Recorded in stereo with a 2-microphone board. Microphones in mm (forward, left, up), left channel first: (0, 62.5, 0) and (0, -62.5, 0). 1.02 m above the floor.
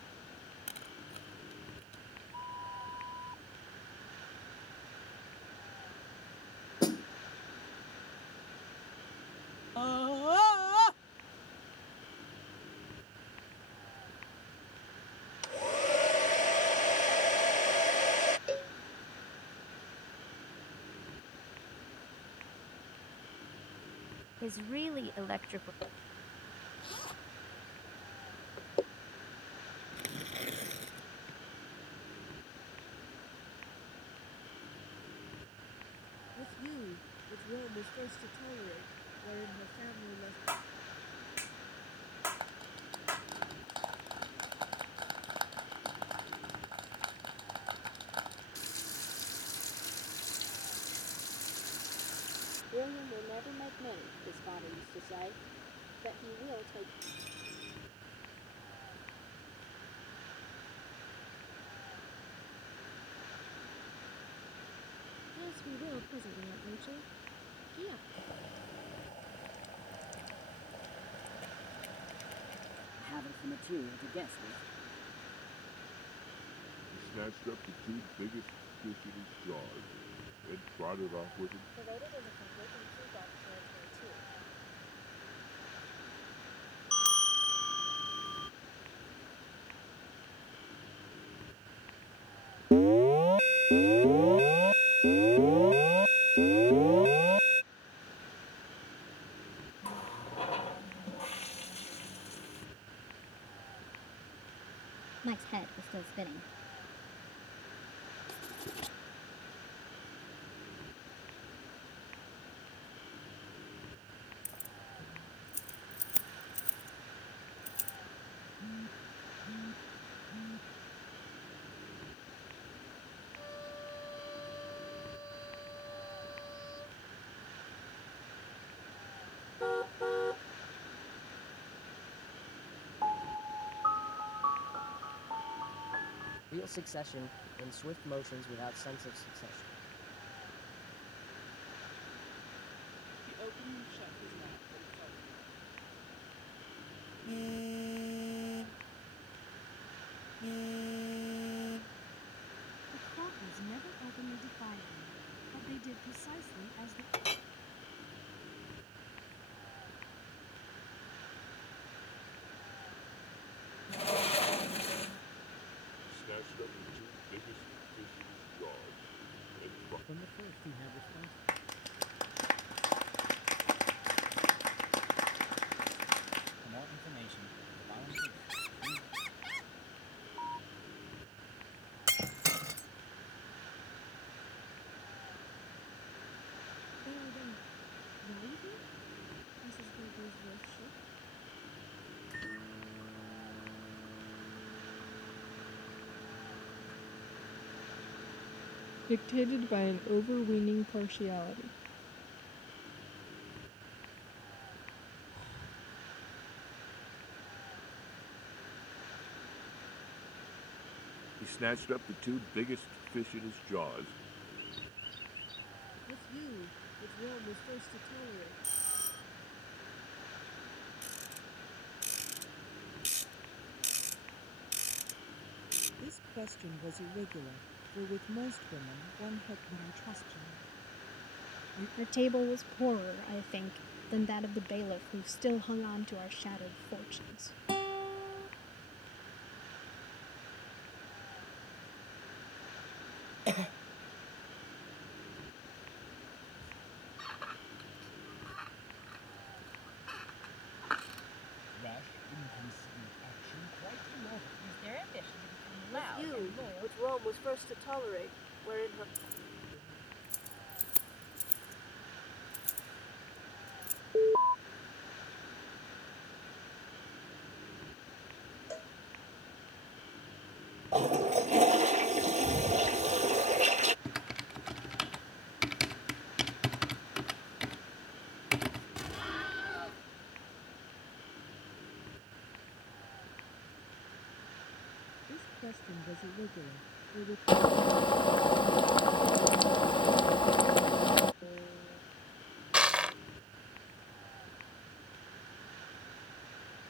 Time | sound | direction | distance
0.7 | chewing | 60° left (ahead or behind) | ?
2.3 | a flute | 35° right (ahead or behind) | ?
6.8 | a snare drum | 30° left (ahead or behind) | ?
9.8 | a scream | 50° left (ahead or behind) | ?
15.4 | a hair dryer | 75° left (ahead or behind) | ?
18.5 | a cowbell | 10° right (ahead or behind) | ?
24.4 | a woman speaking | 15° right (ahead or behind) | ?
25.8 | a zipper | 40° left (ahead or behind) | ?
29.9 | tearing paper | 60° right (ahead or behind) | ?
36.4 | a woman speaking | 80° left | ?
40.5 | a clap | 20° right (ahead or behind) | ?
42.4 | a clap | 40° right (ahead or behind) | ?
48.5 | a running tap | 30° left (ahead or behind) | ?
52.7 | a woman speaking | 55° right (ahead or behind) | ?
57.0 | dishes clattering | 70° right (ahead or behind) | ?
65.4 | a woman speaking | 35° right (ahead or behind) | ?
68.1 | boiling | 80° left | ?
73.0 | a man speaking | 15° right (ahead or behind) | ?
76.9 | a man speaking | 30° right (ahead or behind) | ?
81.8 | a woman speaking | 25° right (ahead or behind) | ?
86.9 | a bell | 5° left (ahead or behind) | ?
92.7 | an alarm | 60° right (ahead or behind) | ?
99.8 | a running tap | 55° left (ahead or behind) | ?
105.2 | a woman speaking | 75° right (ahead or behind) | ?
108.3 | writing | 55° left (ahead or behind) | ?
114.5 | keys jangling | 70° left (ahead or behind) | ?
118.6 | a phone buzzing | 50° left (ahead or behind) | ?
123.3 | a violin | 25° left (ahead or behind) | ?
129.6 | a car horn | 5° left (ahead or behind) | ?
133.0 | a piano | 30° right (ahead or behind) | ?
136.5 | a man speaking | 30° left (ahead or behind) | ?
143.3 | a woman speaking | 70° right (ahead or behind) | ?
147.2 | a phone buzzing | 65° left (ahead or behind) | ?
152.9 | a woman speaking | 60° left (ahead or behind) | ?
157.1 | a clink | 55° left (ahead or behind) | ?
163.9 | a sliding door | 50° left (ahead or behind) | ?
166.0 | a man speaking | 55° left (ahead or behind) | ?
170.1 | a man speaking | 80° left | ?
171.5 | a clap | 80° left | ?
176.6 | a man speaking | 65° right (ahead or behind) | ?
178.1 | a squeak | centre (ahead or behind) | ?
180.2 | an alarm | 15° right (ahead or behind) | ?
182.1 | breaking glass | 25° right (ahead or behind) | ?
187.1 | a woman speaking | 70° left (ahead or behind) | ?
192.3 | a microwave | 5° left (ahead or behind) | ?
199.1 | a woman speaking | 65° left (ahead or behind) | ?
205.3 | breathing | 75° left (ahead or behind) | ?
211.4 | a man speaking | 20° right (ahead or behind) | ?
214.6 | a bird | 35° right (ahead or behind) | ?
216.1 | a woman speaking | 90° left | ?
218.6 | a bell | 60° left (ahead or behind) | ?
221.0 | a rattle | 70° right (ahead or behind) | ?
226.0 | a woman speaking | 55° right (ahead or behind) | ?
229.7 | a woman speaking | 60° left (ahead or behind) | ?
232.0 | a woman speaking | 75° left (ahead or behind) | ?
237.7 | a guitar | 40° right (ahead or behind) | ?
243.5 | a cough | 60° right (ahead or behind) | ?
246.6 | a squeak | 5° left (ahead or behind) | ?
251.8 | a man speaking | 65° left (ahead or behind) | ?
254.6 | a woman speaking | 10° right (ahead or behind) | ?
255.9 | a woman speaking | 10° left (ahead or behind) | ?
259.1 | keys jangling | 50° left (ahead or behind) | ?
264.1 | an alarm | 50° right (ahead or behind) | ?
268.7 | a cowbell | 20° left (ahead or behind) | ?
270.9 | a toilet flushing | 65° right (ahead or behind) | ?
274.1 | typing on a keyboard | 5° right (ahead or behind) | ?
279.0 | an explosion | 5° right (ahead or behind) | ?
285.3 | a woman speaking | 80° left | ?
287.5 | boiling | 40° left (ahead or behind) | ?
291.4 | a piano | 55° left (ahead or behind) | ?
292.7 | crushing | 10° right (ahead or behind) | ?